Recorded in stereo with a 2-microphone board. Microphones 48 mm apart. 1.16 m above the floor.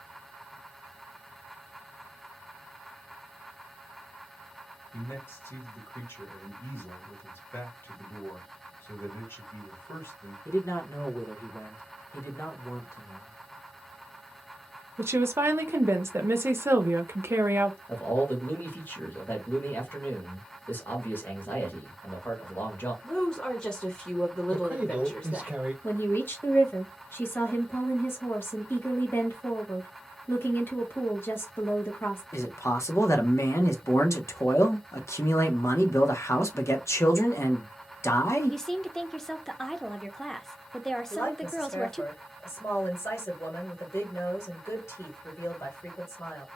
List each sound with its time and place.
4.9 s a man speaking: 55° left (ahead or behind), 1.5 m
10.4 s a man speaking: 65° left (ahead or behind), 1.0 m
15.0 s a woman speaking: 60° right (ahead or behind), 0.6 m
17.9 s a man speaking: 45° left (ahead or behind), 1.3 m
23.0 s a woman speaking: 35° left (ahead or behind), 0.8 m
24.5 s a man speaking: 30° right (ahead or behind), 1.0 m
25.8 s a woman speaking: 55° left (ahead or behind), 1.2 m
32.3 s a man speaking: 75° left (ahead or behind), 0.7 m
38.5 s a woman speaking: 10° left (ahead or behind), 0.5 m
41.1 s a woman speaking: 65° left (ahead or behind), 1.6 m